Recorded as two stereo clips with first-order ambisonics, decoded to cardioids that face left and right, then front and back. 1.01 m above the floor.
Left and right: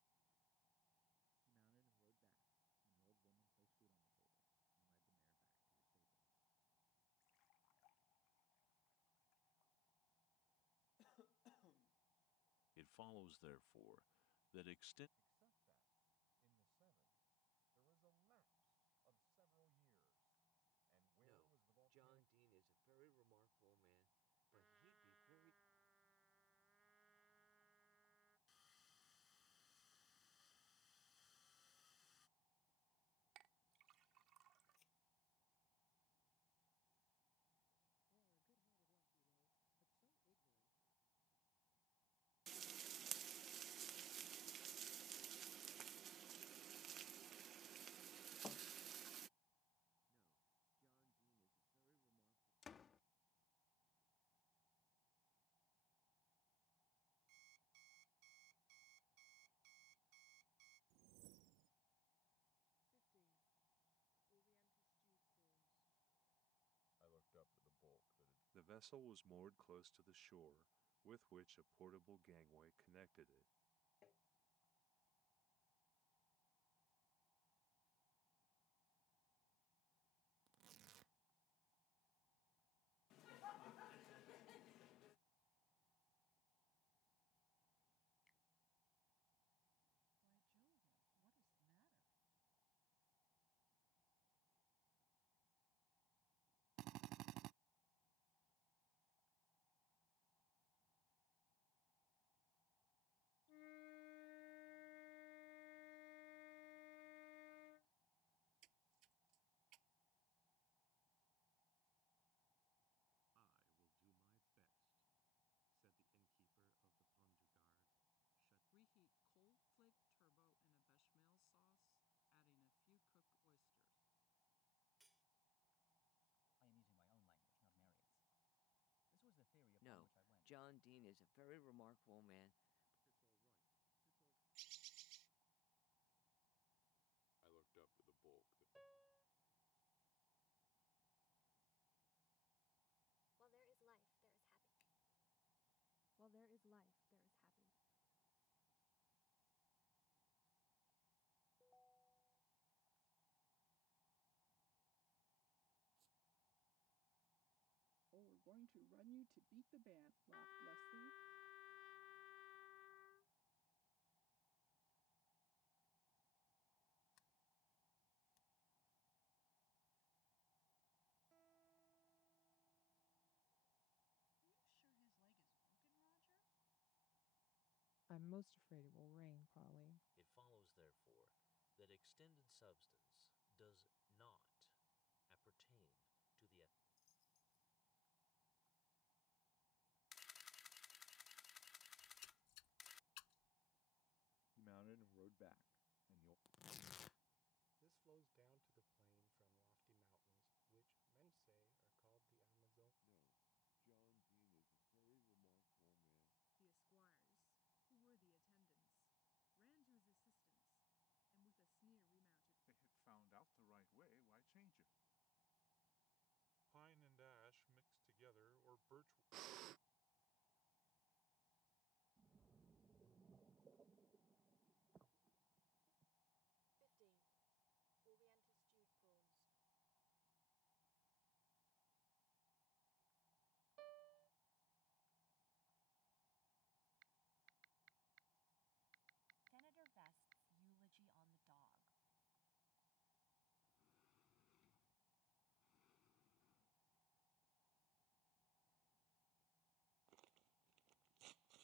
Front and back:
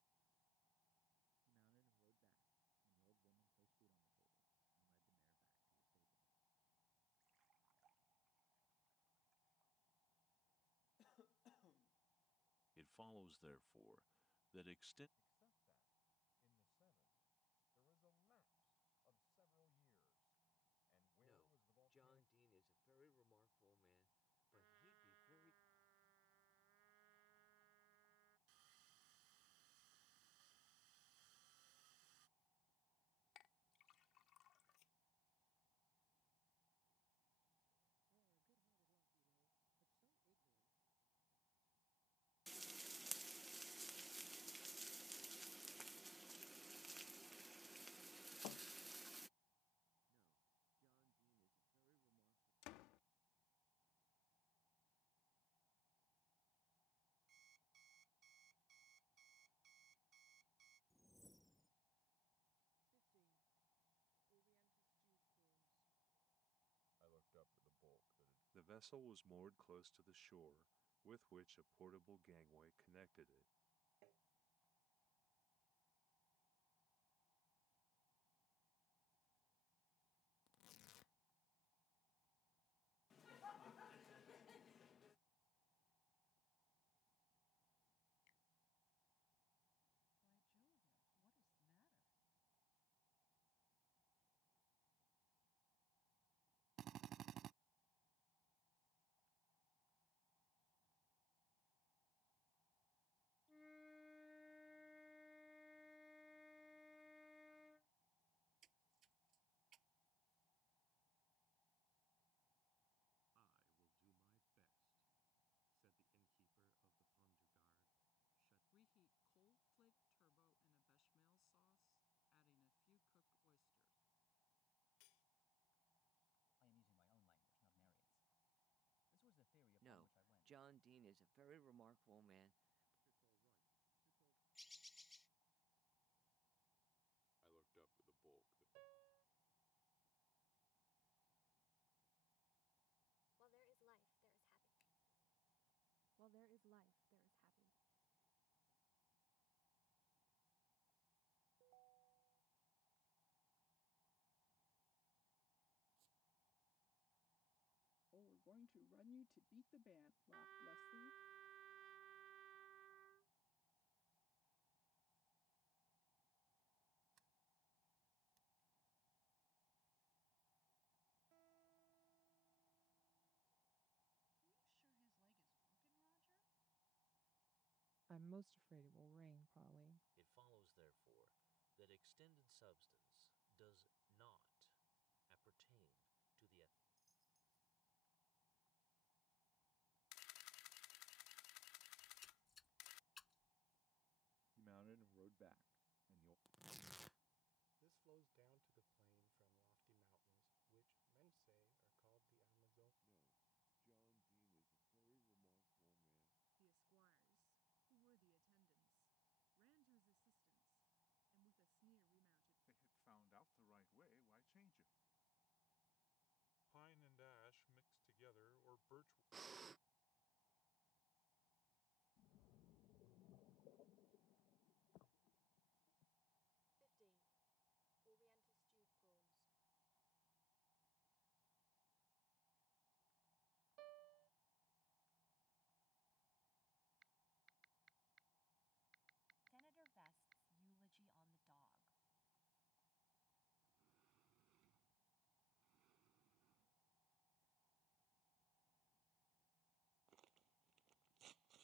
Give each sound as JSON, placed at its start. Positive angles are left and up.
{"t": 1.5, "sound": "a man speaking", "azimuth_deg": -145}
{"t": 7.2, "sound": "a splash", "azimuth_deg": 120}
{"t": 11.0, "sound": "a cough", "azimuth_deg": 50}
{"t": 12.8, "sound": "a man speaking", "azimuth_deg": 85}
{"t": 15.2, "sound": "a man speaking", "azimuth_deg": -55}
{"t": 21.2, "sound": "a man speaking", "azimuth_deg": -70}
{"t": 24.5, "sound": "a trumpet", "azimuth_deg": -165}
{"t": 28.5, "sound": "sawing", "azimuth_deg": 160}
{"t": 33.4, "sound": "a clink", "azimuth_deg": -50}
{"t": 34.8, "sound": "a thud", "azimuth_deg": 25}
{"t": 38.1, "sound": "a man speaking", "azimuth_deg": 140}
{"t": 42.5, "sound": "frying", "azimuth_deg": -105}
{"t": 48.4, "sound": "a thud", "azimuth_deg": 15}
{"t": 50.1, "sound": "a man speaking", "azimuth_deg": -165}
{"t": 52.6, "sound": "a door slam", "azimuth_deg": 25}
{"t": 57.3, "sound": "an alarm clock", "azimuth_deg": -120}
{"t": 60.9, "sound": "a whoosh", "azimuth_deg": -90}
{"t": 62.9, "sound": "a woman speaking", "azimuth_deg": 155}
{"t": 67.0, "sound": "a man speaking", "azimuth_deg": 150}
{"t": 68.5, "sound": "a man speaking", "azimuth_deg": -130}
{"t": 74.0, "sound": "tapping", "azimuth_deg": 150}
{"t": 80.5, "sound": "tearing paper", "azimuth_deg": -40}
{"t": 83.1, "sound": "laughter", "azimuth_deg": 60}
{"t": 88.3, "sound": "a finger snap", "azimuth_deg": 5}
{"t": 90.2, "sound": "a woman speaking", "azimuth_deg": -55}
{"t": 96.8, "sound": "a drill", "azimuth_deg": -125}
{"t": 103.5, "sound": "a flute", "azimuth_deg": 85}
{"t": 108.6, "sound": "a splash", "azimuth_deg": -125}
{"t": 113.3, "sound": "a man speaking", "azimuth_deg": -135}
{"t": 118.7, "sound": "a woman speaking", "azimuth_deg": 50}
{"t": 125.0, "sound": "cutlery clinking", "azimuth_deg": -5}
{"t": 126.6, "sound": "a man speaking", "azimuth_deg": 50}
{"t": 129.8, "sound": "a man speaking", "azimuth_deg": 120}
{"t": 133.1, "sound": "a man speaking", "azimuth_deg": -170}
{"t": 134.6, "sound": "a bird", "azimuth_deg": -85}
{"t": 137.4, "sound": "a man speaking", "azimuth_deg": 90}
{"t": 138.8, "sound": "a piano", "azimuth_deg": -175}
{"t": 143.4, "sound": "a woman speaking", "azimuth_deg": 30}
{"t": 144.8, "sound": "a finger snap", "azimuth_deg": 55}
{"t": 146.2, "sound": "a woman speaking", "azimuth_deg": 165}
{"t": 151.6, "sound": "a ringtone", "azimuth_deg": 175}
{"t": 156.0, "sound": "a squeak", "azimuth_deg": -145}
{"t": 158.1, "sound": "a woman speaking", "azimuth_deg": -65}
{"t": 160.3, "sound": "a trumpet", "azimuth_deg": 130}
{"t": 167.2, "sound": "a sliding door", "azimuth_deg": 130}
{"t": 171.3, "sound": "a guitar", "azimuth_deg": -150}
{"t": 174.4, "sound": "a woman speaking", "azimuth_deg": 105}
{"t": 178.1, "sound": "a woman speaking", "azimuth_deg": 115}
{"t": 180.2, "sound": "a man speaking", "azimuth_deg": 160}
{"t": 186.8, "sound": "a dropped coin", "azimuth_deg": 100}
{"t": 190.1, "sound": "a camera shutter", "azimuth_deg": 20}
{"t": 192.0, "sound": "a splash", "azimuth_deg": 75}
{"t": 194.6, "sound": "a man speaking", "azimuth_deg": 125}
{"t": 196.4, "sound": "tearing paper", "azimuth_deg": 95}
{"t": 197.8, "sound": "a man speaking", "azimuth_deg": -150}
{"t": 203.0, "sound": "a man speaking", "azimuth_deg": 95}
{"t": 206.6, "sound": "a woman speaking", "azimuth_deg": 150}
{"t": 212.7, "sound": "a man speaking", "azimuth_deg": 60}
{"t": 216.7, "sound": "a man speaking", "azimuth_deg": -35}
{"t": 219.3, "sound": "breathing", "azimuth_deg": -110}
{"t": 222.2, "sound": "a splash", "azimuth_deg": -25}
{"t": 226.8, "sound": "a woman speaking", "azimuth_deg": -95}
{"t": 233.8, "sound": "a piano", "azimuth_deg": -135}
{"t": 237.0, "sound": "typing on a keyboard", "azimuth_deg": -115}
{"t": 239.5, "sound": "a woman speaking", "azimuth_deg": -90}
{"t": 243.6, "sound": "a sliding door", "azimuth_deg": 140}
{"t": 250.1, "sound": "tearing paper", "azimuth_deg": -125}